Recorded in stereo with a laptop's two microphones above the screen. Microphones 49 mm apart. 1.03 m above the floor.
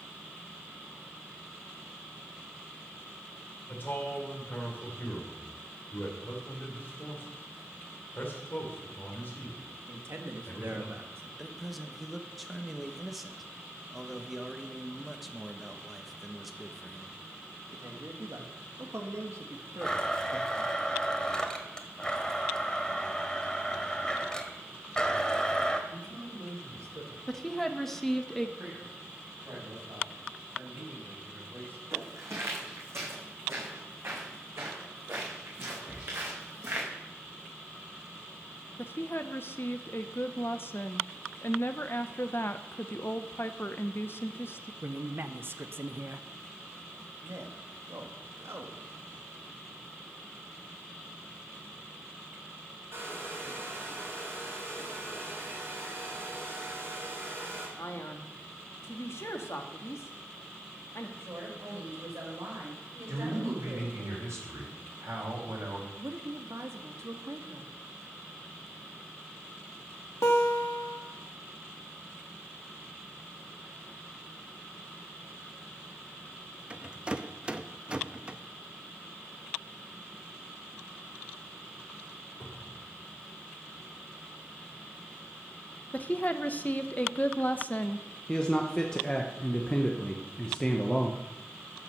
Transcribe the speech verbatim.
A tall and powerful hero who had husbanded his forces pressed close upon his heels. In ten minutes or thereabouts. At present, he looked charmingly innocent, although he already knew much more about life than was good for him. But he had received a But he had received a good lesson, and never after that could the old piper induce him to speak. Bringing manuscripts in here. Yeah. Oh. Oh. Ion. To be sure, Socrates. I'm sort of only his own line. Do you remember reading in your history how, when our... Would it be advisable to acquaint him? But he had received a good lesson. He is not fit to act independently and stand alone.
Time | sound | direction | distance
3.7 | a man speaking | 40° left (ahead or behind) | 3 m
9.9 | a man speaking | 60° right (ahead or behind) | 1.6 m
11.4 | a man speaking | centre (ahead or behind) | 1.4 m
17.7 | a man speaking | 65° right (ahead or behind) | 1.7 m
19.8 | a blender | 15° left (ahead or behind) | 1.5 m
25.9 | a man speaking | 85° right | 2.5 m
27.3 | a woman speaking | 5° left (ahead or behind) | 0.8 m
28.6 | a man speaking | 50° right (ahead or behind) | 5.5 m
31.9 | footsteps | 70° right (ahead or behind) | 4.5 m
35.9 | a thud | 30° left (ahead or behind) | 4.5 m
38.8 | a woman speaking | 45° left (ahead or behind) | 0.7 m
44.8 | a man speaking | 50° right (ahead or behind) | 0.7 m
47.2 | a man speaking | 65° right (ahead or behind) | 1.6 m
52.9 | a hair dryer | 55° right (ahead or behind) | 3 m
57.8 | a man speaking | 65° left (ahead or behind) | 1.5 m
61.2 | a woman speaking | 75° right (ahead or behind) | 4 m
63.1 | a man speaking | 80° right | 4.5 m
66.0 | a woman speaking | 70° right (ahead or behind) | 1.5 m
70.2 | a guitar | 70° left (ahead or behind) | 1.6 m
76.7 | a rattle | 20° right (ahead or behind) | 0.6 m
82.4 | a cupboard door | 85° left | 3.5 m
85.9 | a woman speaking | 30° left (ahead or behind) | 0.8 m
88.3 | a man speaking | 15° left (ahead or behind) | 0.7 m